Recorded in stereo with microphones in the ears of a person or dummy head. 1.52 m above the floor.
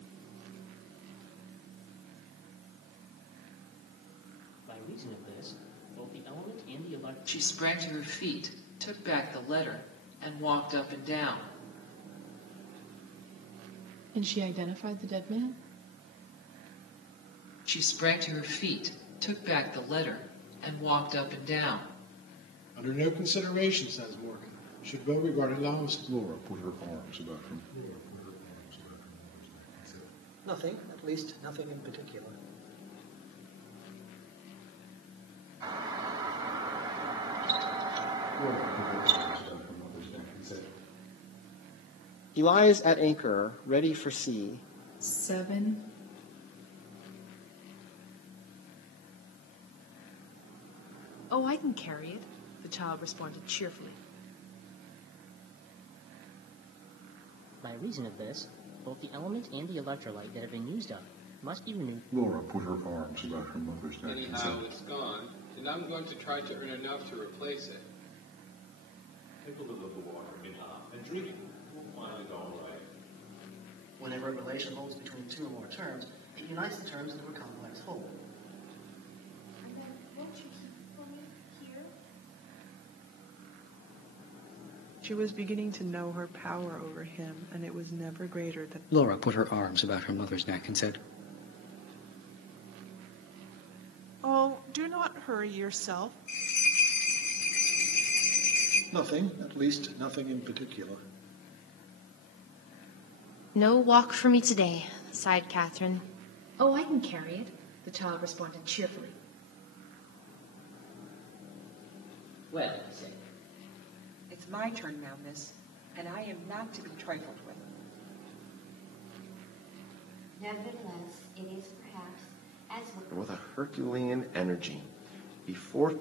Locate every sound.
4.7 s a man speaking: 40° left (ahead or behind), 4 m
7.3 s a woman speaking: 85° left, 3 m
14.2 s a woman speaking: 45° right (ahead or behind), 0.9 m
17.7 s a woman speaking: 65° left (ahead or behind), 2.5 m
22.8 s a man speaking: 45° left (ahead or behind), 2 m
26.1 s a man speaking: 10° right (ahead or behind), 1.3 m
27.7 s a man speaking: 75° left (ahead or behind), 8 m
30.4 s a man speaking: 75° right (ahead or behind), 2.0 m
35.6 s a doorbell: 25° right (ahead or behind), 3.5 m
38.4 s a man speaking: 25° left (ahead or behind), 5.5 m
42.4 s a man speaking: 40° left (ahead or behind), 0.5 m
45.0 s a woman speaking: 45° left (ahead or behind), 1.5 m
51.3 s a woman speaking: 85° left, 0.7 m
57.6 s a man speaking: 25° right (ahead or behind), 0.8 m
62.1 s a man speaking: 15° right (ahead or behind), 1.5 m
64.1 s a man speaking: 15° left (ahead or behind), 3.5 m
69.4 s a man speaking: 30° left (ahead or behind), 7 m
74.0 s a man speaking: 15° right (ahead or behind), 4.5 m
79.6 s a woman speaking: 90° left, 7 m
85.0 s a woman speaking: 5° right (ahead or behind), 0.6 m
88.9 s a man speaking: 55° left (ahead or behind), 0.7 m
94.2 s a woman speaking: 80° right, 0.6 m
96.3 s a bell: 65° left (ahead or behind), 1.1 m
98.9 s a man speaking: 80° right, 1.7 m
103.5 s a woman speaking: 75° left (ahead or behind), 0.5 m
106.6 s a woman speaking: 70° right (ahead or behind), 1.6 m
112.5 s a man speaking: 20° left (ahead or behind), 3 m
114.3 s a woman speaking: 5° right (ahead or behind), 1.6 m
120.4 s a woman speaking: 5° right (ahead or behind), 9 m
123.1 s a man speaking: centre (ahead or behind), 0.8 m